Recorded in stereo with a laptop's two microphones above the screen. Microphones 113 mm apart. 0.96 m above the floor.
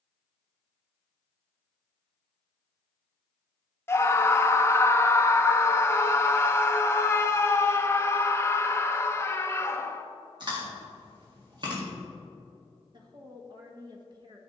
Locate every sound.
3.9 s a scream: 20° left (ahead or behind), 0.7 m
10.4 s chewing: 45° right (ahead or behind), 1.9 m
12.9 s a woman speaking: 40° right (ahead or behind), 1.1 m